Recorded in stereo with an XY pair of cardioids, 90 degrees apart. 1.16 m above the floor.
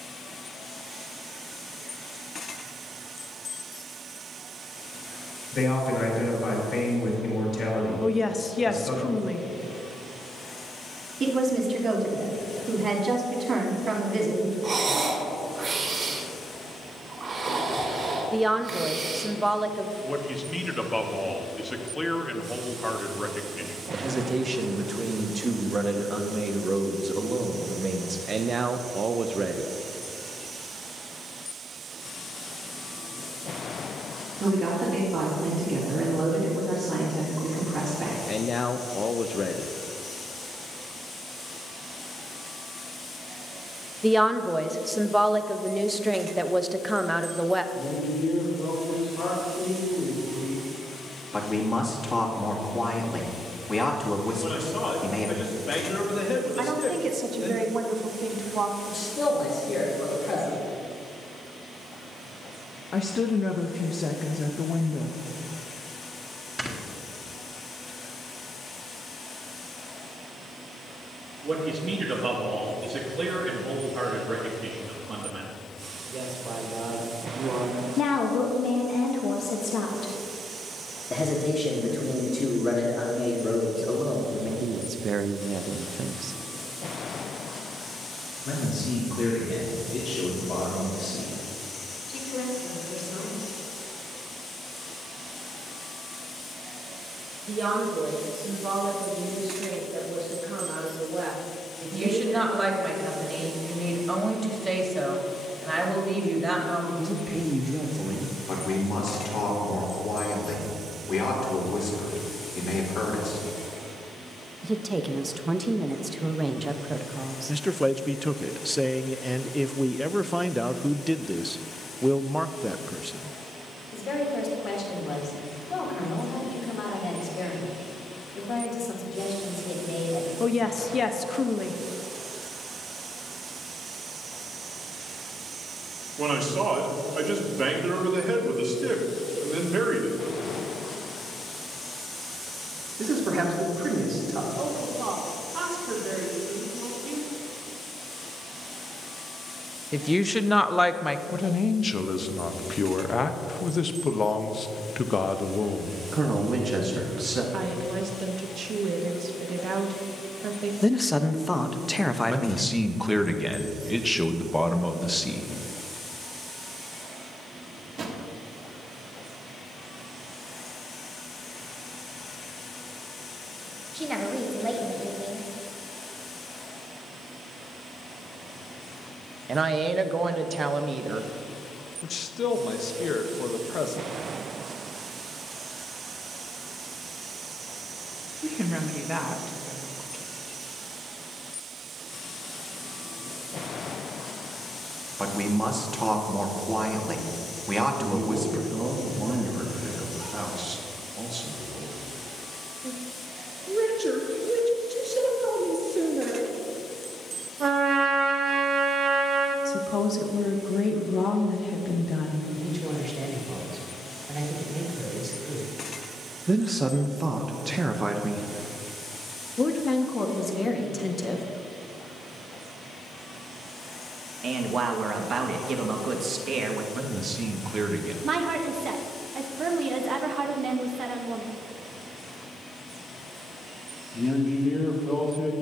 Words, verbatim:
They often identify fame with immortality. Oh yes, yes, truly. It was Mister Gotobed, who had just returned from a visit. The envoys, symbolic of... What is needed above all is a clear and wholehearted recognition. Hesitation between two running unmade roads alone remains, and now all was ready. We got the big biplane together and loaded it with our scientifically compressed bag. And now all was ready. The envoys, symbolic of the new strength that was to come out of the West. But we must talk more quietly. We ought to have whispered. When I saw it, he may have just banged it over the head with a I don't stick. think it's such a very wonderful thing to walk for stillness here for the president. I stood another few seconds at the window. What is needed above all is a clear and wholehearted recognition of fundamentals. Yes, by God, you are. Now both man and horse had stopped. The hesitation between the two running unmade roads alone remains very heavy things. When the sea cleared again, it showed the bottom of the sea. She caressed him with her signs. The envoy, symbolic of the new strength that was to come out of the West. If you should not like my company, you need only to say so, and I will leave you that moment. It would pain you dreadfully, but we must talk more quietly. We ought to have whispered. He may have heard us. It had taken us twenty minutes to arrange our protocols. Mister Fledgeby took it, saying, and if we ever find out who did this, we'll mark that person. His very first question was, well, Colonel, how did you come out of that experiment? Referring to some suggestions he had made. Oh, yes, yes, truly. When I saw it, I just banged it over the head with a stick and then buried it. This is perhaps the prettiest top. Oh, wow. Oscar very If you should not like my... What an angel is not pure act, for this belongs to God alone. Colonel Winchester said... I advised them to chew it and spit it out. Perfect. Then a sudden thought terrified me. When the scene cleared again, it showed the bottom of the sea. She never reads late in the evening. And I ain't a going to tell him either. Which stilled my spirit for the present. We can remedy that. But we must talk more quietly. We ought to have whispered. All the wonder of the house also. Richard, Richard, you should have known me sooner. Suppose it were a great wrong that had been done. We need to understand it, folks. And I think it may clear this good. Then a sudden thought terrified me. Lord Fancourt was very attentive. And while we're about it, give him a good stare with... When the scene cleared again. My heart is set, as firmly as ever heart of man was set on woman. The engineer fell through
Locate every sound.
5.5 s a man speaking: 55° left, 4 m
8.0 s a woman speaking: 30° left, 1.0 m
11.2 s a woman speaking: 55° right, 3 m
14.6 s breathing: 50° right, 3.5 m
18.3 s a woman speaking: 15° right, 0.9 m
20.0 s a man speaking: 10° left, 1.5 m
23.9 s a man speaking: 35° right, 1.5 m
28.3 s a man speaking: 45° right, 0.6 m
34.4 s a woman speaking: 50° right, 3 m
38.3 s a man speaking: 45° left, 0.6 m
44.0 s a woman speaking: 5° right, 0.8 m
47.7 s a man speaking: 60° left, 3.5 m
51.3 s a man speaking: 25° left, 2.5 m
54.4 s a man speaking: 50° left, 2.5 m
56.6 s a woman speaking: 55° right, 1.4 m
58.9 s a man speaking: 65° left, 3 m
62.9 s a woman speaking: 45° left, 0.8 m
66.6 s snoring: straight ahead, 2 m
71.4 s a man speaking: 60° right, 2.0 m
76.1 s a man speaking: 55° right, 4 m
78.0 s a woman speaking: 70° left, 1.1 m
81.1 s a man speaking: 35° left, 2.0 m
84.6 s a man speaking: 60° right, 0.7 m
88.5 s a man speaking: 70° left, 3 m
92.1 s a woman speaking: 70° left, 4 m
97.5 s a woman speaking: 60° right, 1.9 m
101.8 s a woman speaking: 25° right, 3 m
107.0 s a man speaking: 10° right, 2 m
108.5 s a man speaking: 65° left, 3.5 m
114.6 s a woman speaking: 20° right, 0.9 m
117.5 s a man speaking: straight ahead, 0.5 m
123.9 s a woman speaking: 60° left, 3 m
130.4 s a woman speaking: 45° left, 0.9 m
136.2 s a man speaking: 55° right, 2 m
143.0 s a man speaking: 55° right, 2.5 m
144.6 s a woman speaking: 60° right, 3 m
149.9 s a woman speaking: 15° left, 0.6 m
151.3 s a man speaking: 40° left, 0.8 m
156.1 s a man speaking: 50° right, 1.2 m
157.5 s a woman speaking: 65° right, 1.5 m
160.8 s a man speaking: 15° left, 0.8 m
162.3 s a man speaking: 5° left, 1.0 m
167.5 s a drawer: 60° right, 1.6 m
173.9 s a woman speaking: 10° right, 1.6 m
179.5 s a woman speaking: 45° right, 0.9 m
182.0 s a man speaking: 60° left, 1.0 m
188.4 s a woman speaking: 5° right, 1.2 m
195.2 s a man speaking: 5° right, 1.7 m
198.0 s a man speaking: 30° right, 2.0 m
202.8 s a woman speaking: 30° right, 2.5 m
207.6 s a trumpet: 55° right, 1.9 m
209.7 s a woman speaking: 55° left, 1.1 m
212.5 s a man speaking: 20° right, 2.5 m
216.5 s a man speaking: 25° right, 0.7 m
219.6 s a woman speaking: 35° left, 1.5 m
224.4 s a man speaking: 55° right, 1.6 m
226.9 s a man speaking: 50° right, 1.4 m
228.2 s a woman speaking: 55° right, 1.0 m
234.1 s a man speaking: 30° left, 1.3 m